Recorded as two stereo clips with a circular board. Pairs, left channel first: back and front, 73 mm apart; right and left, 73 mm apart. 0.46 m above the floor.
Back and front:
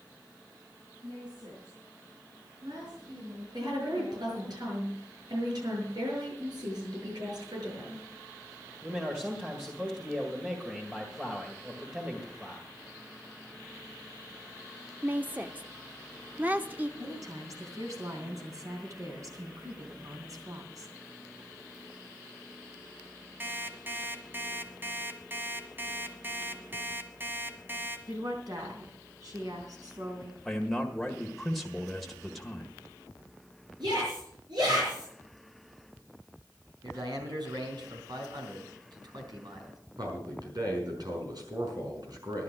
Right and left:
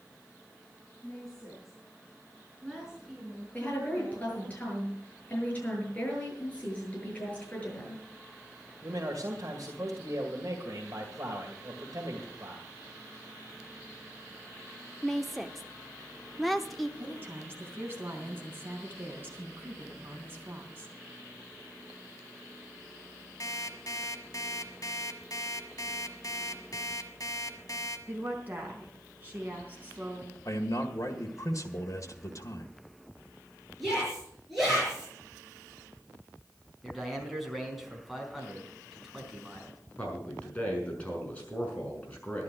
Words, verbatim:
Mary says, last evening they had a very pleasant time and returned barely in season to be dressed for dinner. Women are sometimes supposed to be able to make rain by plowing or pretending to plow. May sixth. Last evening. Many times the fierce lions and savage bears came creeping upon his flocks. Did what die? She asked slowly. I am not rightly principled as to the time. Yes! Yes! Your diameters range from five hundred to twenty miles. Probably today the total is fourfold as great.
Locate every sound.
1.0 s a woman speaking: 10° right, 6 m; by 4.5 s 25° left, 6 m
3.5 s a woman speaking: 20° right, 7.5 m
8.8 s a man speaking: 70° left, 2.0 m
15.0 s a woman speaking: 5° right, 1.0 m
17.0 s a woman speaking: 35° left, 3 m
23.4 s an alarm clock: 60° right, 1.5 m
28.1 s a woman speaking: 30° left, 4.5 m
30.4 s a man speaking: 95° right, 1.7 m
33.8 s a shout: straight ahead, 6 m
36.8 s a man speaking: 5° left, 4.5 m
40.0 s a man speaking: 20° right, 5.5 m